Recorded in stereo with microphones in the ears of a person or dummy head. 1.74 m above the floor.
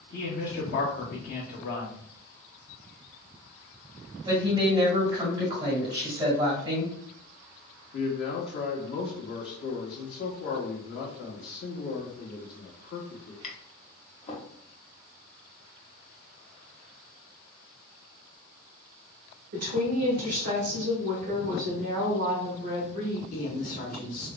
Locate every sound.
0.1 s a man speaking: 55° left (ahead or behind), 0.9 m
4.2 s a woman speaking: 25° right (ahead or behind), 1.7 m
7.9 s a man speaking: 60° left (ahead or behind), 1.1 m
13.4 s tapping: 35° left (ahead or behind), 0.8 m
19.5 s a woman speaking: 50° right (ahead or behind), 0.9 m
23.3 s a man speaking: 50° left (ahead or behind), 1.2 m